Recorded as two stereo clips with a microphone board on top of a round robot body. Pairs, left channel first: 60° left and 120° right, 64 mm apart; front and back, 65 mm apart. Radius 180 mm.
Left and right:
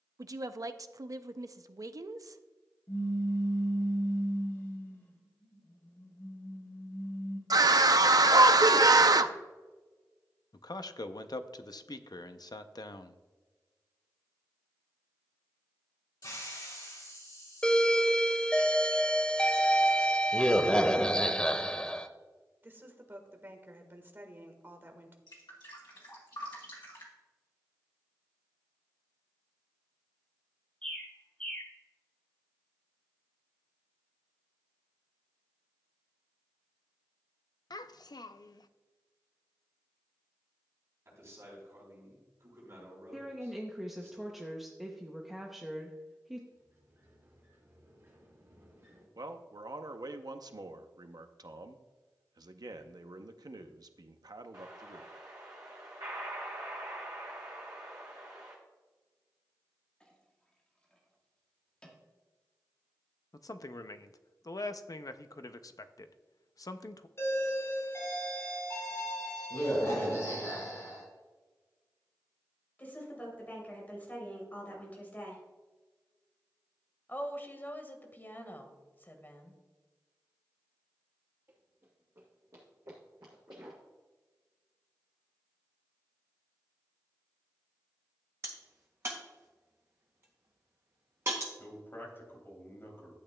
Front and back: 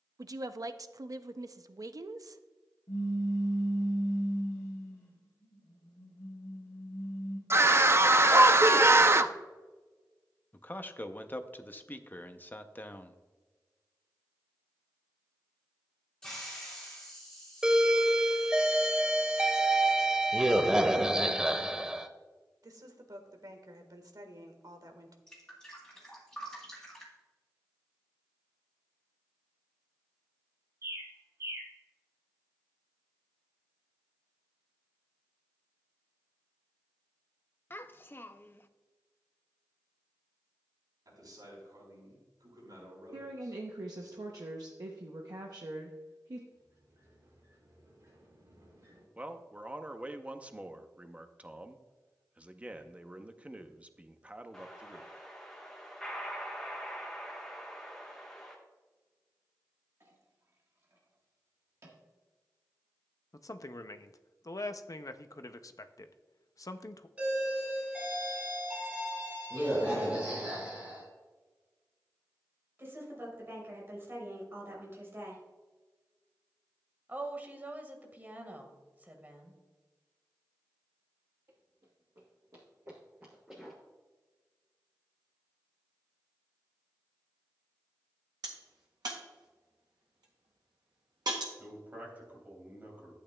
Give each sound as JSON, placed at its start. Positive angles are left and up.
{"t": 0.2, "sound": "a woman speaking", "azimuth_deg": -150, "distance_m": 0.6}
{"t": 2.9, "sound": "a pop", "azimuth_deg": 25, "distance_m": 1.7}
{"t": 7.5, "sound": "a scream", "azimuth_deg": -130, "distance_m": 0.7}
{"t": 10.5, "sound": "a man speaking", "azimuth_deg": 60, "distance_m": 0.6}
{"t": 16.2, "sound": "a hiss", "azimuth_deg": 80, "distance_m": 3.0}
{"t": 17.6, "sound": "a doorbell", "azimuth_deg": 115, "distance_m": 0.9}
{"t": 22.6, "sound": "a woman speaking", "azimuth_deg": -175, "distance_m": 1.5}
{"t": 25.3, "sound": "dripping", "azimuth_deg": 75, "distance_m": 1.9}
{"t": 30.8, "sound": "a bird", "azimuth_deg": 135, "distance_m": 3.5}
{"t": 37.7, "sound": "a child speaking", "azimuth_deg": 55, "distance_m": 0.5}
{"t": 41.0, "sound": "a man speaking", "azimuth_deg": -165, "distance_m": 4.0}
{"t": 43.1, "sound": "a woman speaking", "azimuth_deg": 155, "distance_m": 0.7}
{"t": 46.5, "sound": "a sliding door", "azimuth_deg": -165, "distance_m": 3.0}
{"t": 49.1, "sound": "a man speaking", "azimuth_deg": -110, "distance_m": 0.7}
{"t": 54.5, "sound": "an explosion", "azimuth_deg": -80, "distance_m": 1.0}
{"t": 60.0, "sound": "a clink", "azimuth_deg": 135, "distance_m": 1.5}
{"t": 63.3, "sound": "a man speaking", "azimuth_deg": 30, "distance_m": 0.5}
{"t": 67.2, "sound": "a doorbell", "azimuth_deg": 105, "distance_m": 4.5}
{"t": 72.8, "sound": "a woman speaking", "azimuth_deg": 125, "distance_m": 3.5}
{"t": 77.1, "sound": "a woman speaking", "azimuth_deg": 115, "distance_m": 1.7}
{"t": 81.5, "sound": "running footsteps", "azimuth_deg": -165, "distance_m": 2.5}
{"t": 88.4, "sound": "a crack", "azimuth_deg": -170, "distance_m": 0.6}
{"t": 91.6, "sound": "a man speaking", "azimuth_deg": 115, "distance_m": 3.0}